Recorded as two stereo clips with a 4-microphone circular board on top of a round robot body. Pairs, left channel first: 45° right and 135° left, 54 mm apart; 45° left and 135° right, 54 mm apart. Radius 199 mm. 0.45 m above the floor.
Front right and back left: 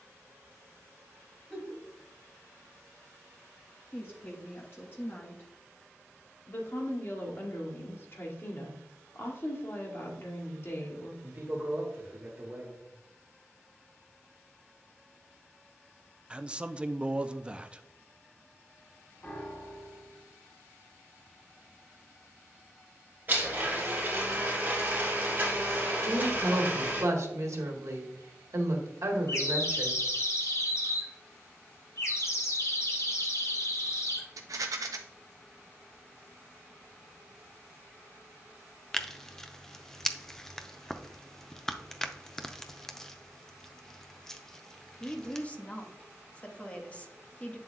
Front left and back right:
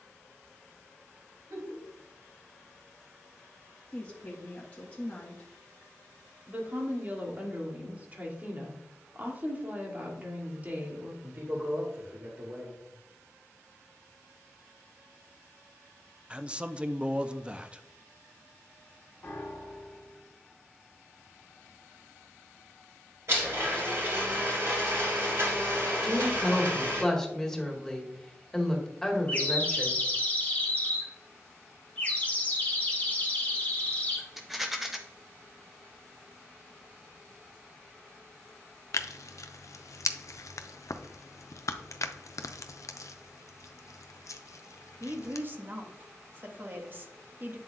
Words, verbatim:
He's paid me up till tonight. The common yellow underlings, Trifina, often fly about during the day or When people go up there, you have to wait. And something more than that. Elton flushed miserably and looked utterly wretched. "He do smell," said Philetus. "He do."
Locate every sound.
1.5 s a giggle: 120° right, 2.5 m
3.9 s a woman speaking: 15° right, 1.5 m
6.5 s a woman speaking: 80° right, 2.5 m
11.2 s a man speaking: 175° right, 1.6 m
16.3 s a man speaking: straight behind, 0.8 m
19.2 s a piano: straight ahead, 3 m
23.3 s a blender: 170° right, 3 m
26.0 s a woman speaking: 130° left, 1.9 m
29.3 s a bird: 15° right, 1.3 m
34.4 s a rattle: 140° left, 0.6 m
38.9 s tearing paper: 35° left, 0.7 m
45.0 s a woman speaking: 100° right, 1.5 m